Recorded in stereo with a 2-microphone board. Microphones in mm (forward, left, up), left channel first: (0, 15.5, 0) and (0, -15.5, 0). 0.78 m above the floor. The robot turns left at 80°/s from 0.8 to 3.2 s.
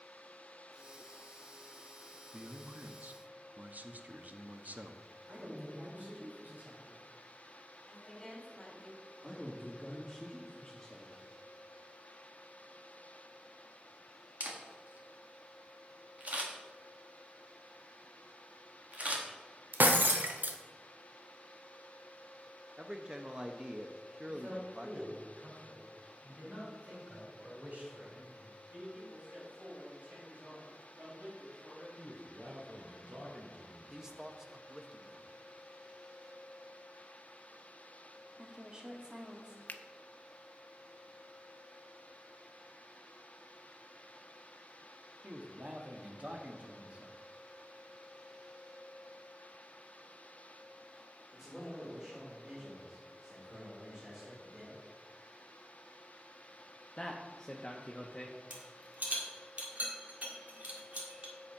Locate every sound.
2.3 s a man speaking: 35° right, 0.7 m; by 5.0 s 105° right, 0.7 m
5.3 s a man speaking: 60° right (ahead or behind), 3.5 m
7.9 s a woman speaking: 15° left (ahead or behind), 3 m
9.2 s a man speaking: 5° left (ahead or behind), 1.6 m
14.4 s a camera shutter: 50° right (ahead or behind), 1.5 m
19.7 s breaking glass: 75° right (ahead or behind), 0.9 m
22.8 s a man speaking: 30° right (ahead or behind), 0.5 m
24.3 s a man speaking: 55° right (ahead or behind), 4 m
28.7 s a man speaking: 55° right (ahead or behind), 4 m
32.0 s a man speaking: 65° right (ahead or behind), 2.5 m
33.9 s a man speaking: 15° right (ahead or behind), 0.8 m
38.4 s a woman speaking: 25° right (ahead or behind), 1.4 m
39.7 s a finger snap: 60° left (ahead or behind), 0.5 m
45.2 s a man speaking: 40° right (ahead or behind), 1.3 m
51.3 s a man speaking: 10° right (ahead or behind), 2.5 m
57.0 s a man speaking: 20° left (ahead or behind), 0.7 m
58.5 s a rattle: 60° right (ahead or behind), 1.7 m